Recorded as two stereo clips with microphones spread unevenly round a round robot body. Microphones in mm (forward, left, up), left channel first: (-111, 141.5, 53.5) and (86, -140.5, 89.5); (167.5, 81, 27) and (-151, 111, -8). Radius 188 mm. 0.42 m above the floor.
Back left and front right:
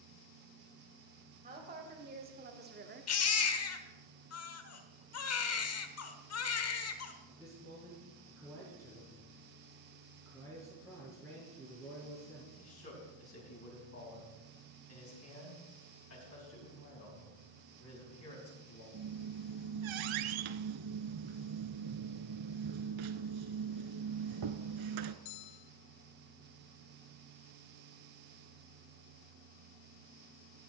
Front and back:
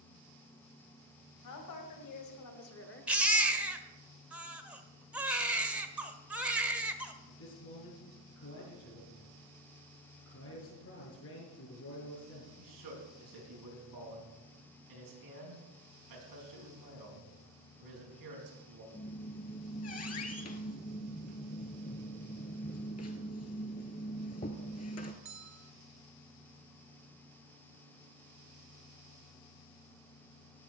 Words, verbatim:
How far from here is Columbus River? He shook as if he would have fallen. In his hand, I touched it with my own, for his appearance appalled me.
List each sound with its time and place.
1.4 s a woman speaking: 15° left, 3 m; by 3.1 s 40° right, 1.3 m
3.1 s a baby crying: 95° left, 1.2 m
7.3 s a man speaking: 30° left, 5 m
12.6 s a man speaking: 170° left, 4.5 m
18.9 s a squeak: 65° right, 0.6 m
25.2 s a bell: 120° left, 0.7 m